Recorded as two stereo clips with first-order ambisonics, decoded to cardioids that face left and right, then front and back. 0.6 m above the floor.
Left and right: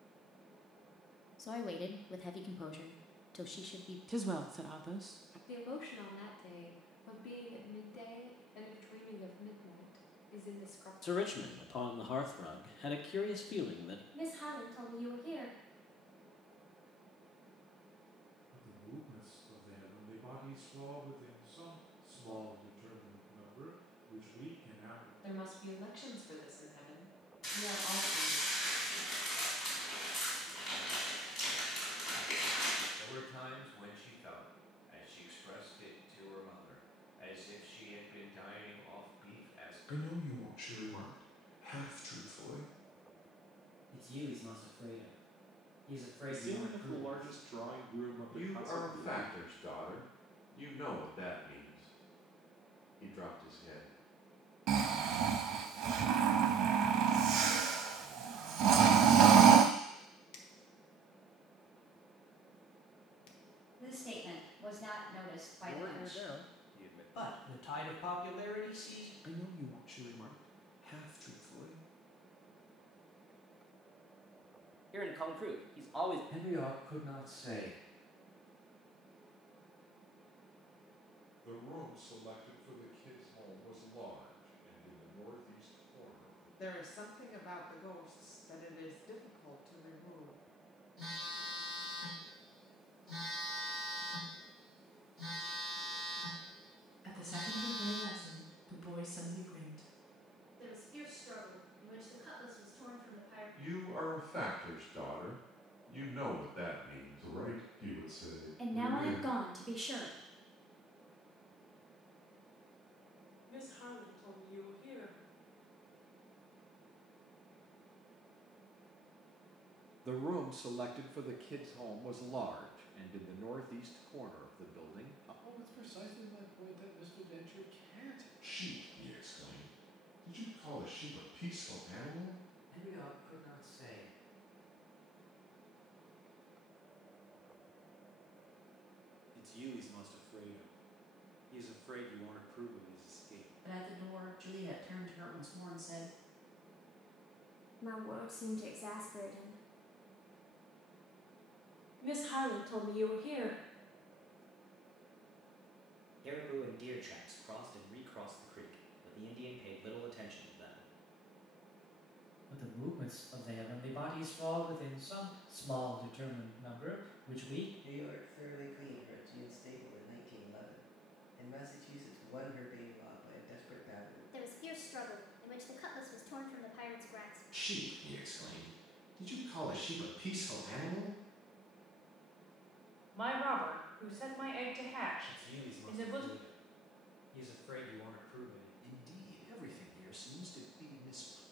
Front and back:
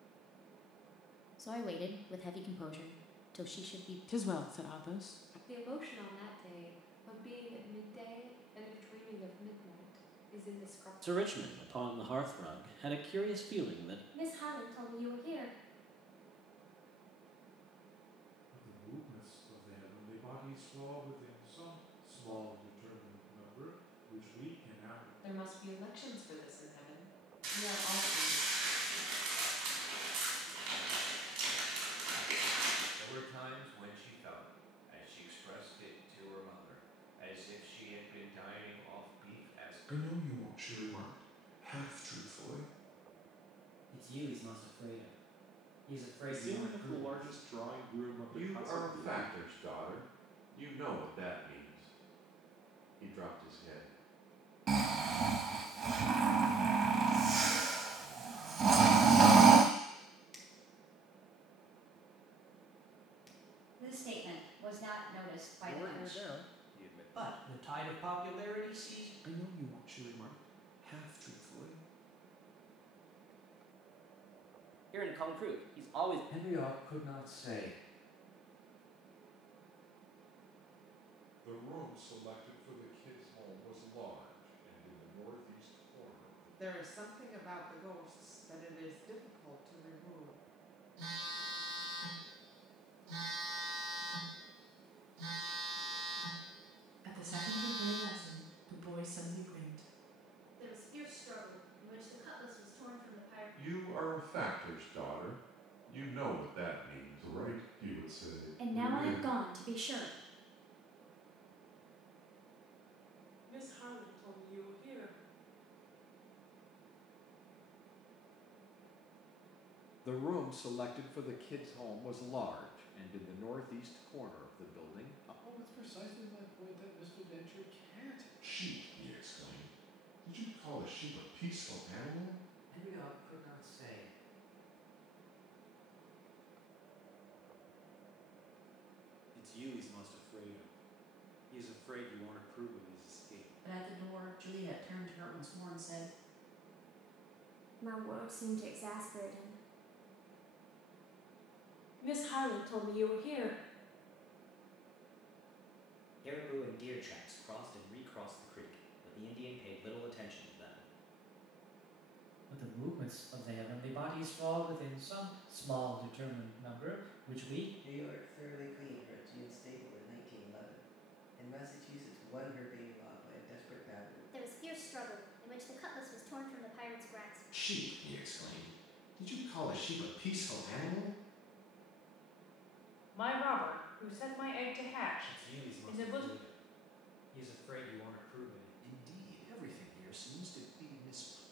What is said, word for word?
So I waited, with heavy composure, till she should be... "'Tis well," said Athos. The emotion on that day, of being at midday and of dreaming of midnight, is indescribable. Sir Richmond, upon the hearthrug, had a curious feeling that... "Miss Hammond told me you were here." The movements of the heavenly bodies fall within some small determined number, which we cannot... There must be elections for this in heaven. We are all free. There were times when she felt, as she expressed it to her mother, as if she had been dining off beef as... "I know you won't," she remarked, half truthfully. "It's you he's most afraid of. He's afraid you aren't of the largest drawing room of the You are a factor's daughter. You know what that means." He dropped his head. This statement was not noticed by the bench. But the tide of popularity sees... "I know you won't," she remarked, half truthfully. "You're in Colin Crew. He's always..." Henriot could not say. The room selected for the kids' home was large and in the northeast corner. There is something about the ghosts that it is difficult to remove. At the second or third lesson, the boy suddenly grinned. There was fierce struggle in which the cutlass was torn from the pirate. "You are a factor's daughter. You know what that means." "Right," he would say. "And now I am gone, to be sure." "Miss Harlan told me you were here." The room selected for the kids' home was large and in the northeast corner of the building. "Oh, that's precisely my point that Mister Dentry can't..." "Sheep," he exclaimed. "Did you call a sheep a peaceful animal?" Henriot could not say. "It's you he's most afraid of. He's afraid you won't approve of his escape." But at the door, Juliet turned to her once more and said... My words seemed to exasperate him. "Miss Harlan told me you were here." Caribou and deer tracks crossed and recrossed the creek, but the Indian paid little attention to them. "But the movements of the heavenly bodies fall within some small determined number, which we..." "New York thoroughly cleaned her June stable in nineteen eleven. In Massachusetts, one her being robbed by a desperate baboo. There was fierce struggle in which the cutlass was torn from the pirate's grasp." "Sheep," he exclaimed. "Did you call a sheep a peaceful animal?" "My robber, who set my egg to hatch, is a bosom..." "He's afraid you won't approve of it." "Indeed, everything here seems to be misplaced."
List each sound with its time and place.
1.4 s a woman speaking: 60° left, 0.6 m
4.1 s a woman speaking: 20° right, 0.5 m
5.5 s a woman speaking: 85° left, 1.4 m
11.0 s a man speaking: 130° left, 0.7 m
14.1 s a woman speaking: 175° left, 3 m
18.5 s a man speaking: 135° right, 1.8 m
25.2 s a woman speaking: 25° left, 2.5 m
27.4 s dishes clattering: 160° left, 2.5 m
33.0 s a man speaking: 170° left, 4 m
39.9 s a man speaking: 105° left, 1.5 m
43.9 s a man speaking: 175° left, 2.5 m
46.3 s a man speaking: 155° right, 1.1 m
48.3 s a man speaking: 155° left, 1.4 m
54.7 s snoring: 125° right, 0.6 m
60.3 s a finger snap: 85° left, 0.8 m
63.8 s a woman speaking: 175° left, 2.5 m
65.7 s a man speaking: 60° left, 0.6 m
67.2 s a man speaking: 115° left, 1.7 m
69.2 s a man speaking: 140° left, 0.7 m
74.9 s a man speaking: 175° right, 0.8 m
76.3 s a man speaking: 15° left, 3 m
81.4 s a man speaking: 175° right, 3 m
86.6 s a woman speaking: 115° left, 1.2 m
91.0 s a phone buzzing: 175° right, 3 m
97.0 s a woman speaking: 155° left, 3 m
100.6 s a woman speaking: 160° right, 3 m
103.6 s a man speaking: 170° left, 2.5 m
107.2 s a man speaking: 160° left, 3 m
108.6 s a woman speaking: 175° right, 1.1 m
113.5 s a woman speaking: 145° left, 2 m
120.0 s a man speaking: 30° right, 0.6 m
125.4 s a man speaking: 110° right, 1.4 m
128.4 s a man speaking: 160° left, 3.5 m
132.7 s a man speaking: 165° left, 4 m
139.3 s a man speaking: 140° right, 1.2 m
143.6 s a woman speaking: 175° left, 2.5 m
147.8 s a woman speaking: 150° left, 0.7 m
152.0 s a woman speaking: 25° left, 1.4 m
156.2 s a man speaking: 55° right, 1.3 m
162.5 s a man speaking: 170° left, 2.5 m
167.8 s a man speaking: 75° left, 1.6 m
174.3 s a woman speaking: 85° left, 1.3 m
177.5 s a man speaking: 15° right, 2.5 m
183.2 s a woman speaking: 5° right, 2.5 m
185.3 s a man speaking: 45° left, 1.9 m
188.8 s a man speaking: 175° left, 1.7 m